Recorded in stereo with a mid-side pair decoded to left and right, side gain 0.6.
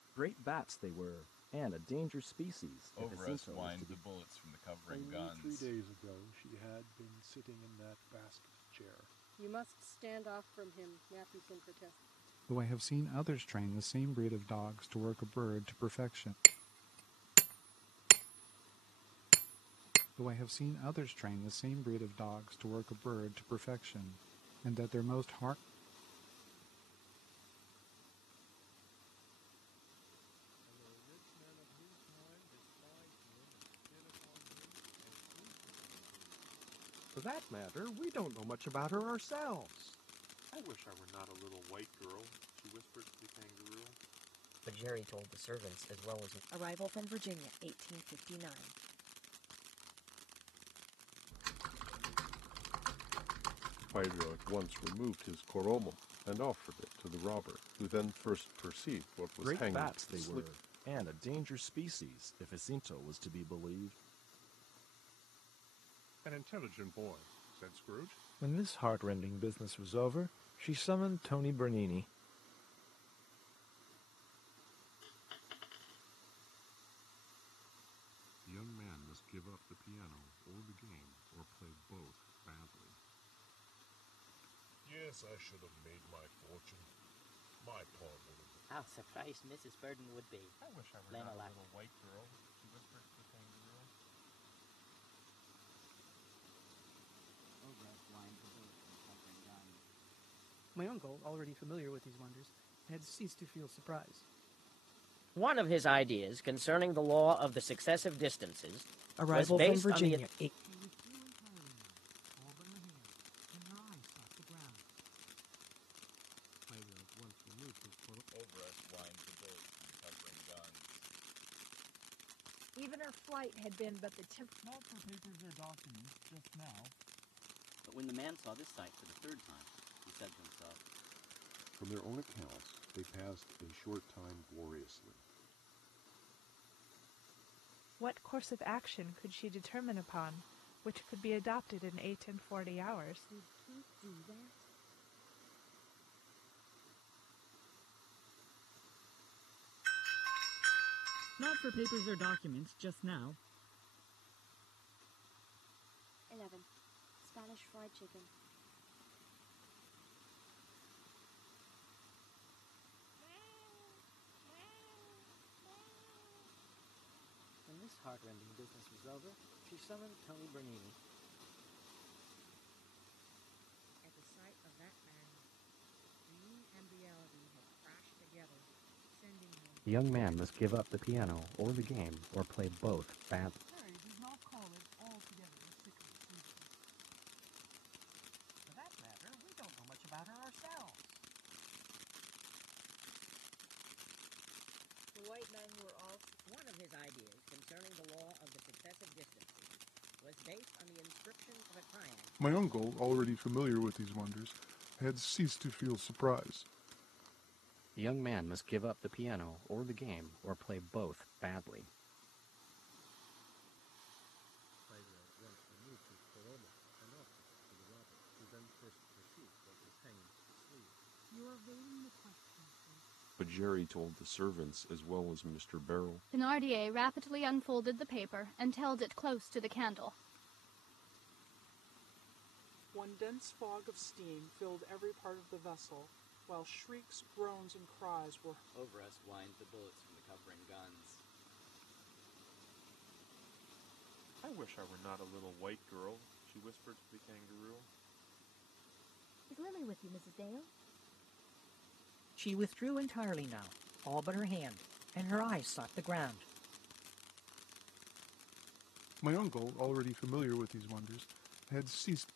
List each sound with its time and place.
0.2 s a man speaking: 60° left; by 4.0 s 30° right
3.0 s a man speaking: 45° left
4.9 s a man speaking: 60° right
9.4 s a woman speaking: 45° right
12.5 s a man speaking: 5° right
16.4 s hammering: 65° right
20.2 s a man speaking: 35° right
30.7 s a man speaking: 70° left
37.2 s a man speaking: 5° right
40.5 s a man speaking: 40° left
44.7 s a man speaking: 5° left
46.5 s a woman speaking: 15° right
51.3 s typing on a keyboard: 60° right
53.9 s a man speaking: 35° left
59.4 s a man speaking: 50° right
66.2 s a man speaking: 60° right
68.4 s a man speaking: 20° left
75.0 s a dropped coin: 70° left
78.5 s a man speaking: straight ahead
84.8 s a man speaking: 30° right
88.7 s a man speaking: 20° left
90.6 s a man speaking: 45° left
97.6 s a man speaking: 40° right
100.8 s a man speaking: 5° right
105.4 s a man speaking: 20° right
109.2 s a woman speaking: 35° left
110.6 s a man speaking: 30° right
116.7 s a man speaking: 35° left
118.3 s a man speaking: 50° left
122.8 s a woman speaking: 60° right
124.6 s a man speaking: 15° left
127.9 s a man speaking: 45° left
131.8 s a man speaking: 20° right
138.0 s a woman speaking: 65° left
143.3 s a woman speaking: 10° right
149.8 s a doorbell: 55° right
151.4 s a man speaking: 50° right
156.3 s a woman speaking: 10° right
163.2 s a cat meowing: 40° right
167.7 s a man speaking: 15° left
174.0 s a woman speaking: 55° right
179.9 s a man speaking: 55° right
183.7 s a woman speaking: 70° right
188.7 s a man speaking: 40° right
195.2 s a woman speaking: 5° right
196.5 s a man speaking: 50° right
202.4 s a man speaking: 15° left
208.0 s a man speaking: 10° right
214.9 s a man speaking: 30° right
221.3 s a woman speaking: 45° right
223.4 s a man speaking: 60° right
226.3 s a woman speaking: 45° right
232.9 s a woman speaking: 70° right
238.7 s a man speaking: 55° left
244.4 s a man speaking: 55° right
249.5 s a woman speaking: 10° left
252.4 s a man speaking: straight ahead
259.2 s a man speaking: 60° left